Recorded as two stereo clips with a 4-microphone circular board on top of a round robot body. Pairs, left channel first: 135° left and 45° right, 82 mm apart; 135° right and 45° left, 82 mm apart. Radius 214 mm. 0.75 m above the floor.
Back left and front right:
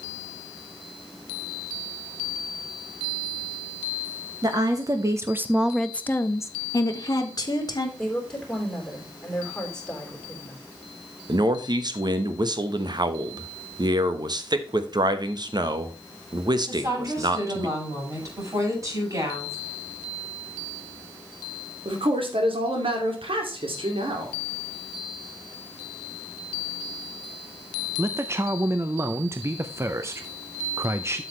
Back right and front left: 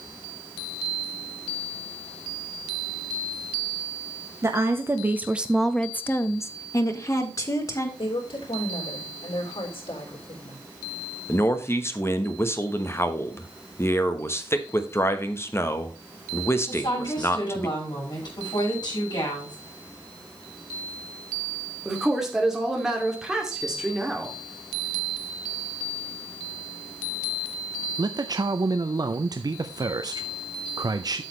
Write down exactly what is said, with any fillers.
The eyes of the beast were small red stones, and it had two tiny... They looked at one another, and their hearts died within them. The northeast wind whistled and howled. The air was thick with driving snow, and Wisting was not to be... Cassandra stood a long moment before the two gals. But of course, that is all a matter of past history now. Let the charwoman alone to be the first, cried she.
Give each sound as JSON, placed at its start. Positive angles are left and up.
{"t": 4.4, "sound": "a woman speaking", "azimuth_deg": -10, "distance_m": 1.6}
{"t": 8.0, "sound": "a woman speaking", "azimuth_deg": -145, "distance_m": 4.0}
{"t": 11.3, "sound": "a man speaking", "azimuth_deg": -75, "distance_m": 1.3}
{"t": 16.7, "sound": "a woman speaking", "azimuth_deg": -95, "distance_m": 6.0}
{"t": 21.9, "sound": "a man speaking", "azimuth_deg": -40, "distance_m": 2.5}
{"t": 28.0, "sound": "a man speaking", "azimuth_deg": 10, "distance_m": 0.7}